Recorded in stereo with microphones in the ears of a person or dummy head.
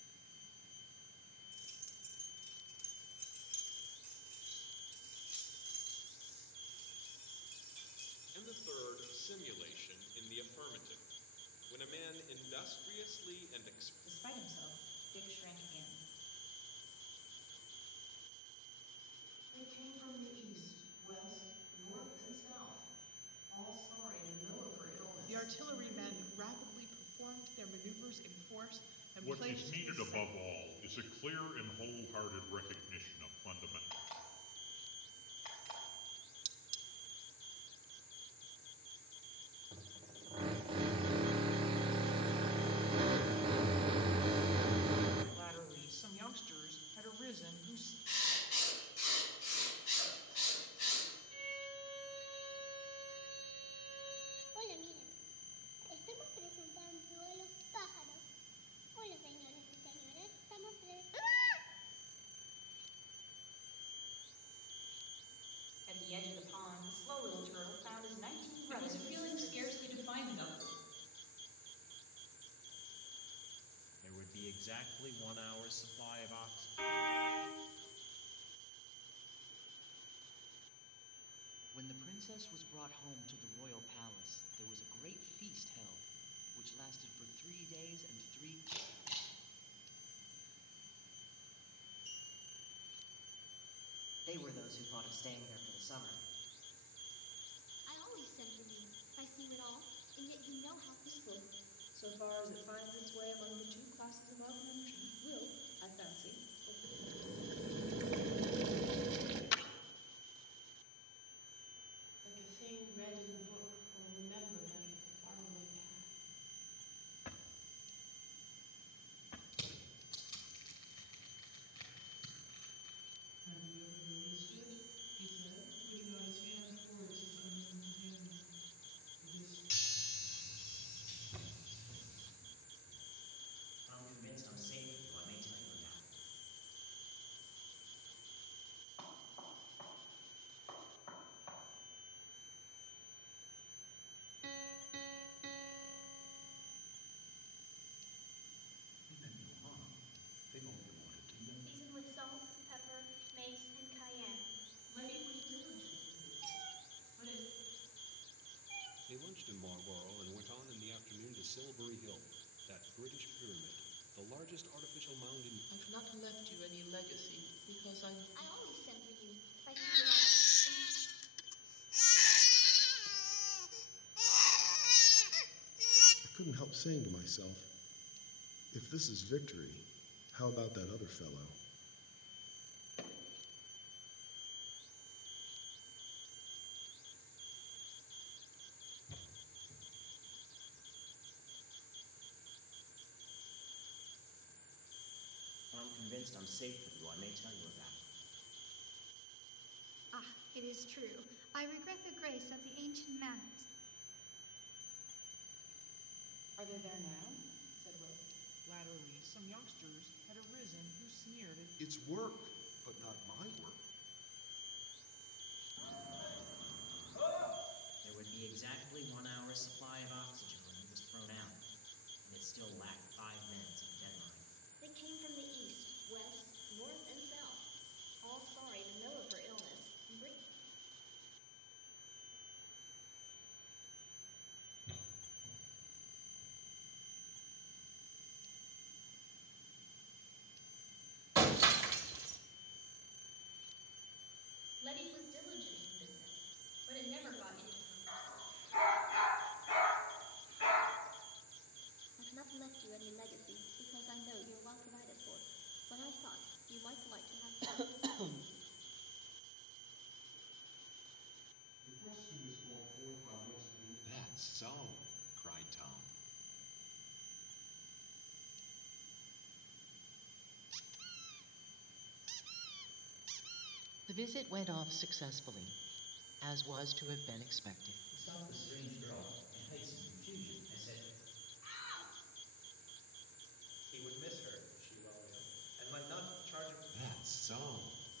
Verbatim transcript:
And the third, simulation in the affirmative. When a man industriously and exp- despite himself, Dick shrank again. They came from the east, west, north, and south, all snoring and no for illness. The artillerymen rapidly performed their maneuvers in force and what is needed above all is a clear and wholehearted recognition of fundamentals. Latterly, some youngsters had arisen whose Hola, miren. Estamos presentando a los pájaros. Hola, señores y señoras. Estamos presentando. At the edge of the pond, the slow little turtle found his nineteen brothers. It was feeling scarcely defined enough. There would be exactly one hour's supply of oxygen. When the princess was brought home to the royal palace, there was a great feast held, which lasted for three days and three... They were those who thought of staying there for the summer. I always send for you, if I see you at all, and yet you know how... This book, so far as it finds its way among the two classes above mentioned, will, I fancy... like a thing read in a book or remembered out of the faraway past. Have you ever noticed it? He said, putting out his hand towards his unknown companion. It is... When I'm convinced I'm safe with you, I may tell you about it. He meant no harm. They only wanted to know. Seasoned with salt, pepper, mace, and cayenne. Letty was diligent in this, but it... They lunched in Marlborough and went on in the afternoon to Silbury Hill, that British pyramid, the largest artificial mound in... I've not left you any legacy, because I'm... I always send for you, if I see you at all. I couldn't help saying to myself, if this is victory, how about that other fellow? When I'm convinced I'm safe with you, I may tell you about it. Ah, it is true. I regret the grace of the ancient manners. Are they there now? Said Will. Latterly, some youngsters had arisen who sneered at... It's work, but not my work. There would be exactly one hour's supply of oxygen when he was thrown out, and it still lacked five minutes of the deadline. They came from the east, west, north, and south, all sorry to know of her illness, and bring... Letty was diligent in business, but it never got into her. I've not left you any legacy, because I know you're well provided for, but I thought you might like to have... The question is called forth by what's believed. That's so, cried Tom. The visit went off successfully, as was to have been expected. He stopped the strange girl and hid some confusion. I said, "Ow!" He would miss her, she well knew, and might not charge him. That's so,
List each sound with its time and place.
1.5 s keys jangling: 15° right (ahead or behind), 1.9 m; by 9.3 s 5° right (ahead or behind), 7.5 m
8.3 s a man speaking: 45° left (ahead or behind), 1.4 m
14.1 s a woman speaking: 40° left (ahead or behind), 2 m
19.5 s a woman speaking: 80° left, 6.5 m
25.3 s a woman speaking: 75° right (ahead or behind), 1.4 m
29.2 s a man speaking: 50° left (ahead or behind), 1.0 m
33.9 s an alarm clock: 45° left (ahead or behind), 4 m
36.5 s cutlery clinking: 70° right (ahead or behind), 0.6 m
39.7 s a drill: 30° right (ahead or behind), 0.8 m
45.3 s a woman speaking: 5° left (ahead or behind), 1.7 m
48.1 s writing: 65° left (ahead or behind), 5 m
51.3 s a violin: 25° right (ahead or behind), 2.5 m
54.5 s a child speaking: 10° left (ahead or behind), 1.1 m
61.1 s a baby crying: 20° left (ahead or behind), 0.7 m
65.9 s a woman speaking: 10° left (ahead or behind), 4 m
68.7 s a woman speaking: 60° left (ahead or behind), 4.5 m
70.6 s a cowbell: 20° left (ahead or behind), 8.5 m
74.0 s a man speaking: 50° left (ahead or behind), 1.1 m
76.8 s a car horn: 15° left (ahead or behind), 6 m
81.7 s a man speaking: 5° left (ahead or behind), 0.9 m
88.7 s a camera shutter: 15° right (ahead or behind), 5 m
92.0 s a clink: 35° left (ahead or behind), 7 m
94.3 s a man speaking: 25° left (ahead or behind), 2.0 m
97.9 s a woman speaking: 65° left (ahead or behind), 1.4 m
101.0 s a woman speaking: 80° left, 2 m
106.8 s boiling: 70° right (ahead or behind), 1.5 m
109.5 s a clap: 60° left (ahead or behind), 1.0 m
112.2 s a woman speaking: 45° left (ahead or behind), 4.5 m
117.2 s a drawer: 45° left (ahead or behind), 0.9 m
119.5 s crushing: 25° left (ahead or behind), 2.5 m
123.5 s a woman speaking: 45° left (ahead or behind), 9 m
129.7 s a chime: 85° left, 4.5 m
131.3 s footsteps: 15° right (ahead or behind), 3 m; by 134.4 s centre (ahead or behind), 5.5 m
133.9 s a man speaking: 80° left, 7 m
139.0 s knocking: 35° left (ahead or behind), 5.5 m
144.4 s a piano: 50° right (ahead or behind), 0.5 m
149.1 s a man speaking: 65° left (ahead or behind), 3 m
151.7 s a woman speaking: 20° right (ahead or behind), 3 m
154.9 s a woman speaking: 10° left (ahead or behind), 9.5 m
156.4 s a cat meowing: 30° right (ahead or behind), 1.0 m
159.1 s a man speaking: 35° right (ahead or behind), 0.8 m
165.7 s a woman speaking: 60° left (ahead or behind), 1.9 m
168.3 s a woman speaking: 65° left (ahead or behind), 2 m
169.8 s a baby crying: 75° left (ahead or behind), 0.7 m
176.2 s a man speaking: 60° left (ahead or behind), 0.5 m
183.0 s hammering: 45° left (ahead or behind), 1.4 m
189.1 s footsteps: 20° left (ahead or behind), 1.6 m; by 192.3 s 15° left (ahead or behind), 3.5 m
195.7 s a man speaking: 20° right (ahead or behind), 1.6 m
200.1 s a woman speaking: 80° right, 0.9 m
206.6 s a woman speaking: 10° right (ahead or behind), 3 m
208.7 s a woman speaking: 40° right (ahead or behind), 0.7 m
211.8 s a man speaking: 55° left (ahead or behind), 0.9 m
215.8 s a shout: 65° left (ahead or behind), 1.9 m
218.0 s a man speaking: 75° left (ahead or behind), 2.0 m
224.8 s a woman speaking: 40° right (ahead or behind), 1.4 m
229.3 s cutlery clinking: 10° left (ahead or behind), 0.6 m
234.9 s footsteps: 20° right (ahead or behind), 4.5 m; by 237.9 s centre (ahead or behind), 4.5 m
241.3 s breaking glass: 20° right (ahead or behind), 1.4 m
244.8 s a woman speaking: 5° right (ahead or behind), 7 m
248.1 s a dog barking: 35° left (ahead or behind), 7 m
252.2 s a woman speaking: 20° left (ahead or behind), 1.0 m
257.6 s a cough: 30° right (ahead or behind), 0.5 m
261.8 s a man speaking: 55° left (ahead or behind), 9 m
264.0 s a man speaking: 45° left (ahead or behind), 1.2 m
270.7 s a squeak: 70° right (ahead or behind), 0.7 m
274.1 s a woman speaking: 20° right (ahead or behind), 0.5 m
278.1 s a man speaking: 65° left (ahead or behind), 3.5 m
281.6 s a shout: 85° left, 5.5 m
283.9 s a man speaking: 60° left (ahead or behind), 3.5 m
286.9 s a man speaking: 55° right (ahead or behind), 1.7 m